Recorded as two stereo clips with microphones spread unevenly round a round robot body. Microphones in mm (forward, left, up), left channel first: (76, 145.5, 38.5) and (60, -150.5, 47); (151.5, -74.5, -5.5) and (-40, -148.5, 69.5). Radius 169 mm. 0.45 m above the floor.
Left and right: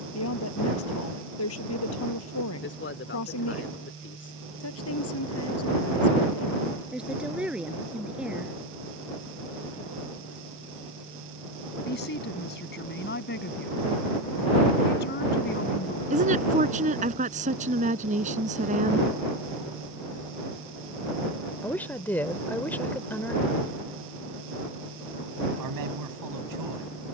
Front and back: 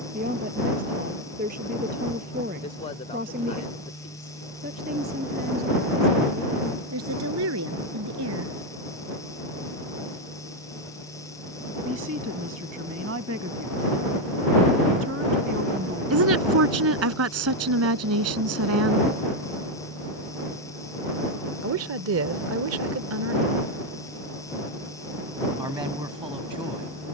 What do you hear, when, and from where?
0.1 s a woman speaking: 135° left
2.6 s a man speaking: 50° left
4.6 s a woman speaking: 135° left
6.9 s a woman speaking: straight behind
11.8 s a woman speaking: 145° left
16.1 s a woman speaking: 160° right
21.6 s a woman speaking: 170° left
25.6 s a man speaking: 85° right